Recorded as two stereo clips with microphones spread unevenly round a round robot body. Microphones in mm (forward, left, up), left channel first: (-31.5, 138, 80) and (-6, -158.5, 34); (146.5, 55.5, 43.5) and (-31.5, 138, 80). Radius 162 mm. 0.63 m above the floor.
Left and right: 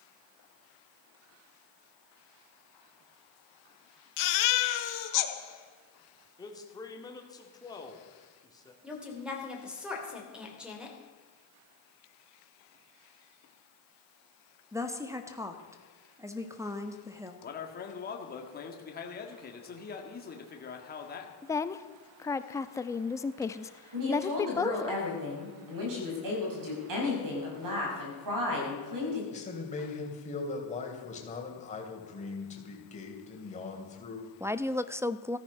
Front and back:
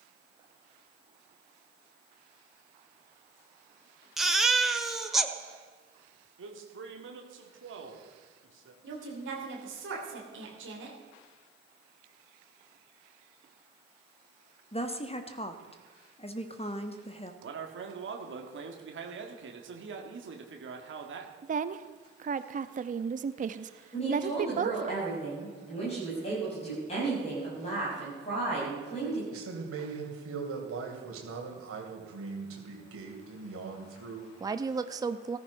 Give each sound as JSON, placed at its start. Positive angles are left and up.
{"t": 4.2, "sound": "a baby crying", "azimuth_deg": 65, "distance_m": 1.3}
{"t": 6.4, "sound": "a man speaking", "azimuth_deg": 175, "distance_m": 2.5}
{"t": 8.8, "sound": "a woman speaking", "azimuth_deg": -170, "distance_m": 3.0}
{"t": 14.7, "sound": "a woman speaking", "azimuth_deg": -20, "distance_m": 1.4}
{"t": 17.4, "sound": "a man speaking", "azimuth_deg": 155, "distance_m": 1.8}
{"t": 21.4, "sound": "a woman speaking", "azimuth_deg": 180, "distance_m": 0.6}
{"t": 23.9, "sound": "a woman speaking", "azimuth_deg": -90, "distance_m": 5.0}
{"t": 29.3, "sound": "a man speaking", "azimuth_deg": 165, "distance_m": 3.0}
{"t": 34.4, "sound": "a woman speaking", "azimuth_deg": -135, "distance_m": 0.5}